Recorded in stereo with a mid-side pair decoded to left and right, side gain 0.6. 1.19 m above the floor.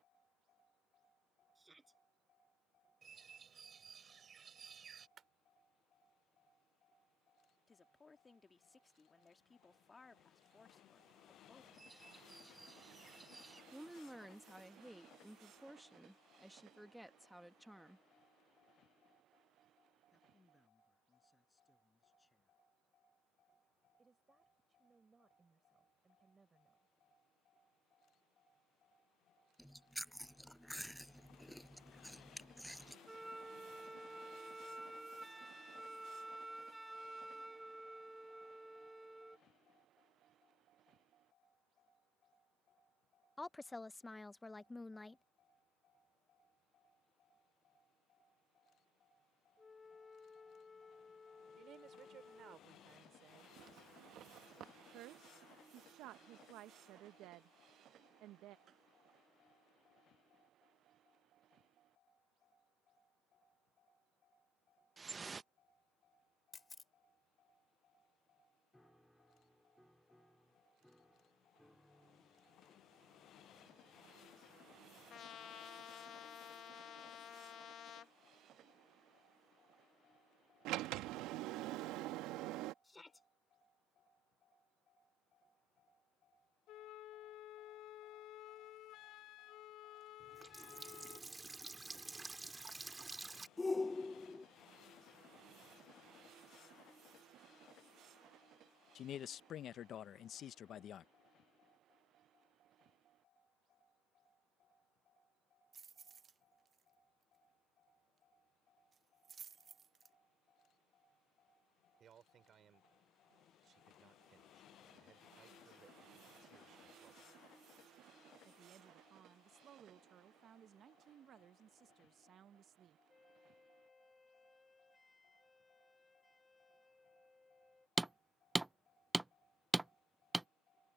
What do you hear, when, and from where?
1.6 s a shout: 15° right
3.0 s a bird: 35° right
5.2 s a clap: 45° right
7.7 s a woman speaking: 20° left
11.7 s a bird: 15° right
13.7 s a woman speaking: 5° right
20.1 s a man speaking: 15° left
24.0 s a woman speaking: 25° right
29.6 s chewing: straight ahead
33.1 s a flute: 10° right
43.4 s a woman speaking: 10° left
49.6 s a flute: 20° left
51.6 s a woman speaking: 50° right
53.6 s a zipper: 60° right
54.9 s a woman speaking: 65° right
58.7 s a gunshot: 50° right
65.0 s dripping: 25° right
66.5 s a camera shutter: 25° left
68.7 s a piano: straight ahead
75.1 s a trumpet: 50° left
80.7 s a sliding door: 70° right
82.8 s a shout: 15° left
86.7 s a flute: 60° left
90.2 s a running tap: 15° right
93.6 s a shout: 20° left
99.0 s a man speaking: 50° left
105.7 s keys jangling: 35° right
112.0 s a man speaking: 45° right
118.5 s a woman speaking: 45° right
123.1 s a flute: 15° left
128.0 s hammering: 10° right